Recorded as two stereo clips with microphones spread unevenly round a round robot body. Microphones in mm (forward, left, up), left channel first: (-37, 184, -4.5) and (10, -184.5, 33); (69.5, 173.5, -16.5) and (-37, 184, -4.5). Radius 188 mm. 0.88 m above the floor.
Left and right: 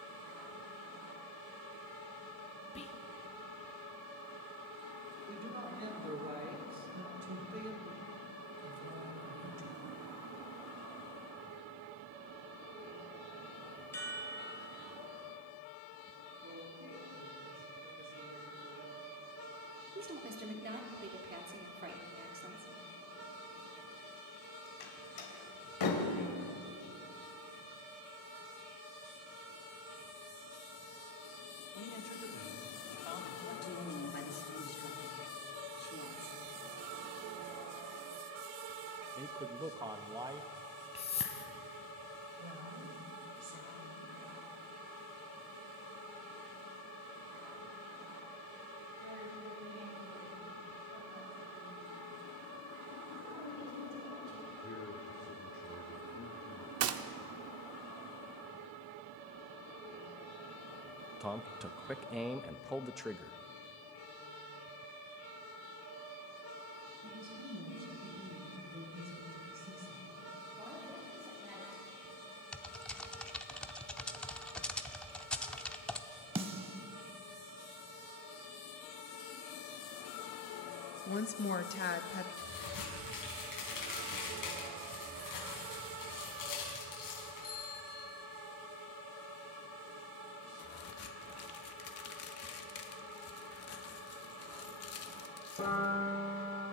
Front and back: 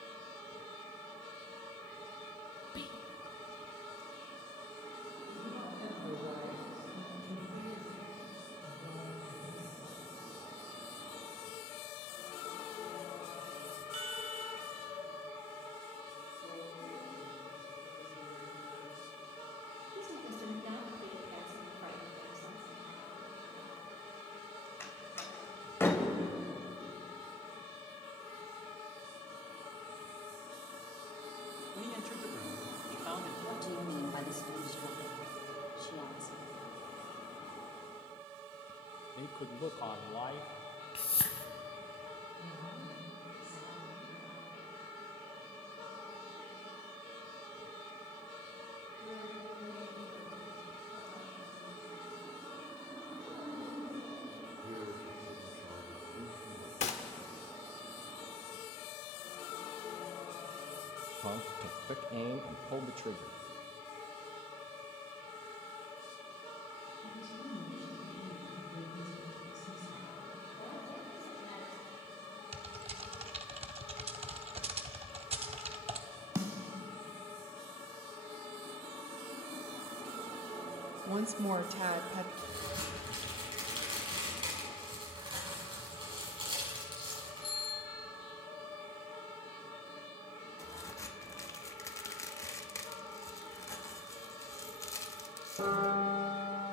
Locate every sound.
2.8 s whispering: 30° left, 0.8 m
5.3 s a man speaking: 150° right, 3.5 m
6.9 s a man speaking: 130° right, 3 m
13.9 s a chime: straight behind, 3 m
16.4 s a woman speaking: 30° right, 9.5 m
19.9 s a woman speaking: 150° right, 2.5 m
24.8 s a door slam: 65° left, 3.5 m
31.7 s a man speaking: 90° left, 2.5 m
33.5 s a woman speaking: 35° left, 2.5 m
39.1 s a man speaking: straight ahead, 1.0 m
41.0 s a whoosh: 20° left, 1.9 m
42.4 s a woman speaking: 65° right, 4 m
49.0 s a woman speaking: 115° right, 9 m
53.1 s a woman speaking: 125° right, 8.5 m
54.5 s a man speaking: 150° left, 1.9 m
56.8 s a gunshot: 30° right, 0.9 m
61.2 s a man speaking: 175° right, 0.6 m
67.0 s a woman speaking: 20° right, 7 m
70.6 s a woman speaking: 5° right, 5.5 m
72.5 s typing on a keyboard: 175° right, 0.7 m
76.3 s a snare drum: 145° right, 0.9 m
81.1 s a woman speaking: 155° left, 0.9 m
82.4 s a crack: 140° left, 7 m
87.4 s a bicycle bell: 30° left, 7 m
90.6 s a crack: 50° left, 1.7 m
95.6 s a piano: 165° left, 7 m